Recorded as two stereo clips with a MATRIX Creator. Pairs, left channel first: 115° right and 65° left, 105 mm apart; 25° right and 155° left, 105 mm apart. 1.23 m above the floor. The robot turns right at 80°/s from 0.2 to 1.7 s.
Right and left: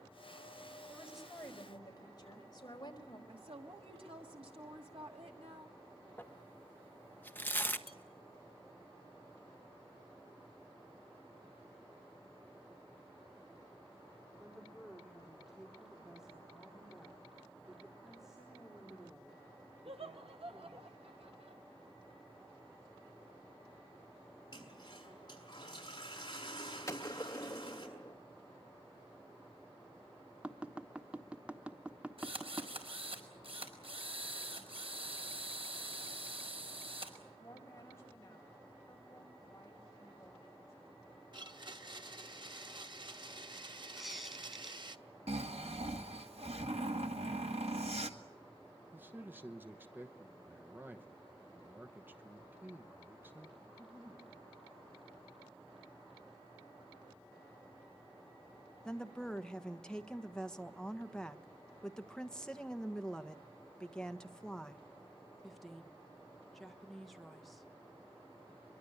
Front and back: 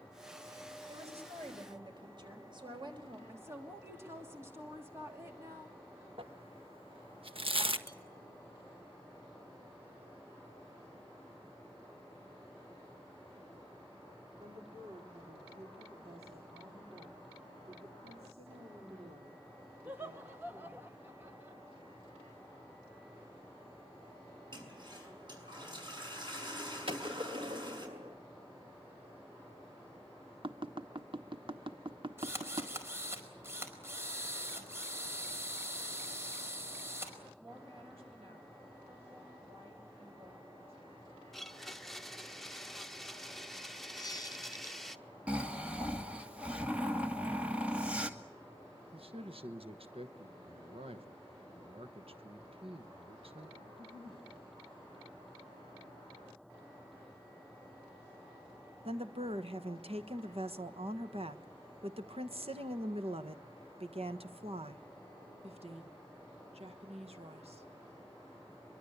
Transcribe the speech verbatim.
There was a story written in the picture, so I went home and so won't you tell us some stories about it now? Citizens are expected to have a rifle. The Market Street team looks like Then the bird, having taken the vessel on her back, with the prince sitting in the middle of it, began to fly. fifteen. Japanese rice.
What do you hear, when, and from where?
0.9 s a woman speaking: 135° left, 5 m; by 3.2 s 160° right, 5 m
3.3 s a woman speaking: 90° left, 2.5 m
6.2 s crumpling: 175° left, 1.3 m
7.9 s dishes clattering: 45° left, 4 m
14.4 s a woman speaking: 155° left, 4 m
19.9 s laughter: 90° left, 1.8 m
24.5 s a toilet flushing: 160° right, 6.5 m
26.9 s a gunshot: 175° right, 2.5 m
30.4 s tapping: 145° left, 1.1 m
32.2 s a drill: 95° left, 5 m
37.4 s a woman speaking: 175° right, 8 m
41.3 s a blender: 65° left, 1.0 m
44.0 s a squeak: 15° right, 1.3 m
45.3 s snoring: 80° left, 2.0 m
48.9 s a man speaking: 140° left, 1.1 m
53.7 s a giggle: 130° left, 8.5 m
58.9 s a woman speaking: 165° left, 1.3 m
65.4 s a woman speaking: 160° left, 1.6 m